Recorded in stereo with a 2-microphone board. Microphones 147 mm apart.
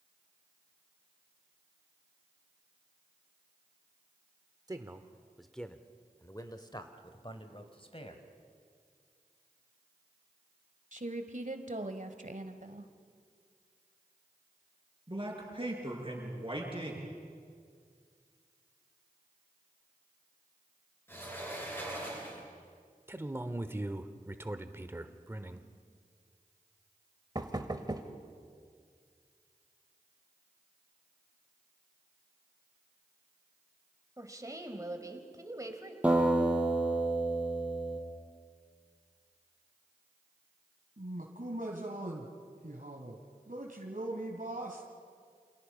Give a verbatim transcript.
Signal was given, and the window stopped with abundant rope to spare. She repeated dully after Annabelle. Black paper and white ink. Get along with you, retorted Peter, grinning. For shame, Willoughby. Can you wait for it? Macumazahn, he hollered. Don't you know me, boss?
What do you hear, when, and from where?
4.7 s a man speaking: 25° right (ahead or behind), 0.9 m; by 8.2 s 40° left (ahead or behind), 2 m
10.9 s a woman speaking: 60° right (ahead or behind), 1.7 m
15.1 s a man speaking: 35° right (ahead or behind), 6 m
21.1 s a sliding door: 15° left (ahead or behind), 7.5 m
23.1 s a man speaking: 15° right (ahead or behind), 1.1 m
27.4 s knocking: 25° right (ahead or behind), 1.5 m
34.2 s a woman speaking: 20° right (ahead or behind), 2.5 m
36.0 s a guitar: 10° right (ahead or behind), 3.5 m
41.0 s a man speaking: 70° right (ahead or behind), 2.5 m